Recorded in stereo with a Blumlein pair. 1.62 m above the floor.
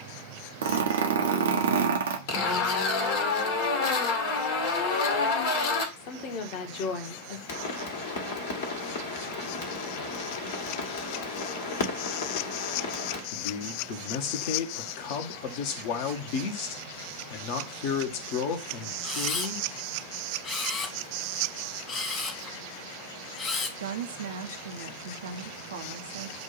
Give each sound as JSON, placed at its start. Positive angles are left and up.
{"t": 0.6, "sound": "a zipper", "azimuth_deg": -65, "distance_m": 1.0}
{"t": 2.3, "sound": "a zipper", "azimuth_deg": 50, "distance_m": 1.9}
{"t": 6.0, "sound": "a woman speaking", "azimuth_deg": 40, "distance_m": 1.5}
{"t": 7.5, "sound": "a pop", "azimuth_deg": 55, "distance_m": 1.8}
{"t": 13.3, "sound": "a man speaking", "azimuth_deg": 45, "distance_m": 1.3}
{"t": 19.0, "sound": "a camera shutter", "azimuth_deg": 25, "distance_m": 1.6}
{"t": 23.8, "sound": "a woman speaking", "azimuth_deg": -65, "distance_m": 0.9}